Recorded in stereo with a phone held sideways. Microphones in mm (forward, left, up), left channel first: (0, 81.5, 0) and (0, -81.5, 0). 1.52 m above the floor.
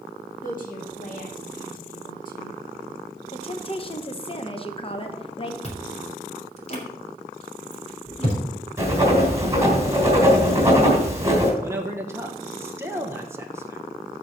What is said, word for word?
go to your plan as you want to. The temptation to sin, as you call it, like went over in a tub. Still not satisfied.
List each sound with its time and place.
0.4 s a woman speaking: 55° left (ahead or behind), 2.5 m
3.3 s a woman speaking: 35° left (ahead or behind), 1.1 m
5.6 s chewing: 45° left (ahead or behind), 3 m
8.8 s writing: 20° right (ahead or behind), 3 m
11.6 s a man speaking: 15° right (ahead or behind), 1.2 m